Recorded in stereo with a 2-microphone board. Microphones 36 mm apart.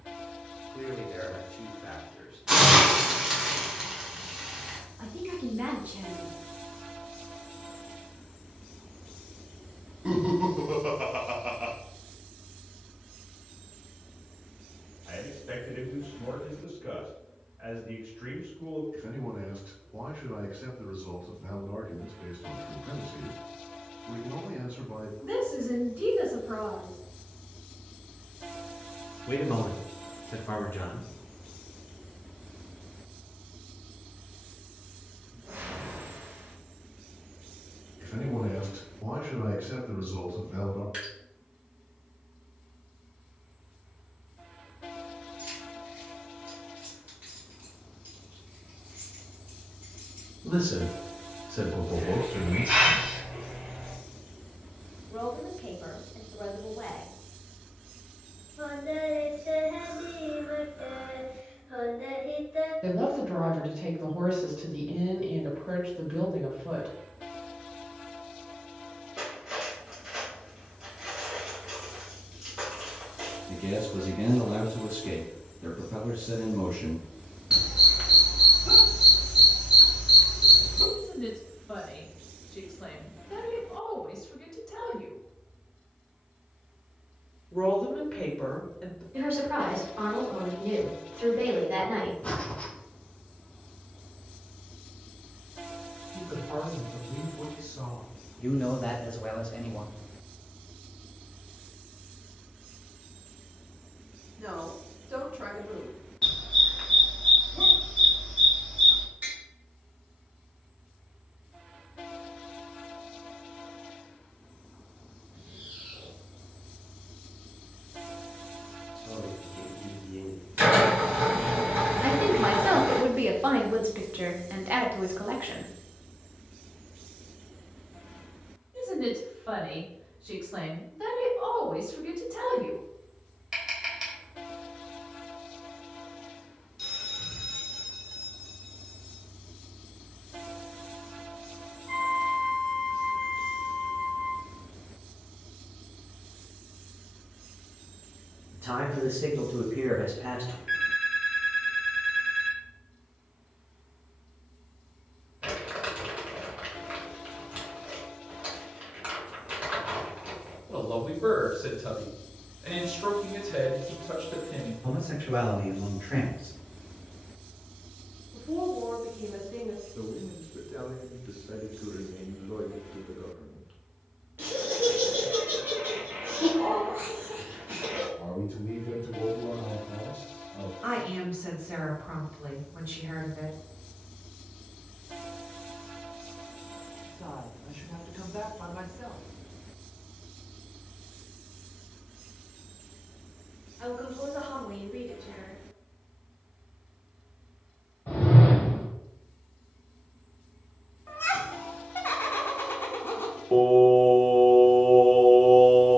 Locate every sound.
0.7 s a man speaking: 50° left (ahead or behind), 0.7 m; by 3.0 s 15° right (ahead or behind), 1.1 m
2.5 s a hiss: 15° right (ahead or behind), 0.7 m
5.0 s a woman speaking: 45° right (ahead or behind), 0.8 m
10.1 s laughter: 30° right (ahead or behind), 0.7 m
15.1 s a man speaking: 70° right (ahead or behind), 1.4 m
18.9 s a man speaking: 40° right (ahead or behind), 0.8 m
25.2 s a woman speaking: 80° right, 1.3 m
29.3 s a man speaking: 85° left, 0.5 m
35.3 s a whoosh: 80° right, 0.5 m
38.0 s a man speaking: 75° right (ahead or behind), 1.3 m
40.9 s dripping: 30° right (ahead or behind), 1.5 m
45.4 s keys jangling: 60° right (ahead or behind), 1.4 m
50.4 s a man speaking: 75° right (ahead or behind), 1.4 m
51.9 s a hiss: 45° right (ahead or behind), 1.3 m
55.1 s a woman speaking: 40° left (ahead or behind), 0.8 m
58.6 s singing: 70° right (ahead or behind), 1.5 m
62.8 s a woman speaking: 40° right (ahead or behind), 1.4 m
69.2 s cutlery clinking: 20° right (ahead or behind), 1.2 m
73.5 s a man speaking: 80° right, 1.8 m
77.5 s a dog barking: 20° right (ahead or behind), 1.9 m
80.9 s a woman speaking: 15° left (ahead or behind), 0.8 m
87.5 s a woman speaking: 15° left (ahead or behind), 0.6 m
89.1 s a woman speaking: 90° right, 1.5 m
92.2 s breathing: 30° left (ahead or behind), 0.6 m
96.1 s a woman speaking: 75° right (ahead or behind), 1.7 m
98.4 s a man speaking: 25° left (ahead or behind), 0.7 m
104.4 s a woman speaking: 50° right (ahead or behind), 1.0 m
106.2 s a dog barking: 15° left (ahead or behind), 1.2 m
109.2 s tapping: 55° right (ahead or behind), 1.8 m
115.3 s a squeak: 55° right (ahead or behind), 1.6 m
119.0 s a man speaking: centre (ahead or behind), 0.6 m
120.6 s a drill: 75° right (ahead or behind), 1.8 m
122.0 s a woman speaking: 55° right (ahead or behind), 0.6 m
128.7 s a woman speaking: 35° right (ahead or behind), 1.2 m
133.5 s tapping: 20° right (ahead or behind), 0.9 m
136.8 s a bell: centre (ahead or behind), 0.6 m
141.9 s a flute: 10° right (ahead or behind), 0.9 m
148.5 s a man speaking: 85° right, 0.6 m
150.7 s a phone ringing: 25° right (ahead or behind), 0.8 m
155.4 s crumpling: 40° right (ahead or behind), 1.1 m
160.7 s a man speaking: 15° right (ahead or behind), 1.1 m
164.8 s a man speaking: 75° right (ahead or behind), 1.4 m
168.3 s a woman speaking: 45° right (ahead or behind), 1.4 m
169.9 s a man speaking: 15° right (ahead or behind), 0.6 m
174.4 s laughter: 75° right (ahead or behind), 1.0 m
178.2 s a man speaking: 55° left (ahead or behind), 1.0 m
180.8 s a woman speaking: 75° right (ahead or behind), 1.7 m
187.1 s a woman speaking: 25° right (ahead or behind), 0.9 m
193.8 s a woman speaking: 30° right (ahead or behind), 1.2 m
198.1 s a whoosh: 55° left (ahead or behind), 0.9 m
201.1 s laughter: 75° left (ahead or behind), 0.5 m
203.5 s singing: 5° left (ahead or behind), 0.5 m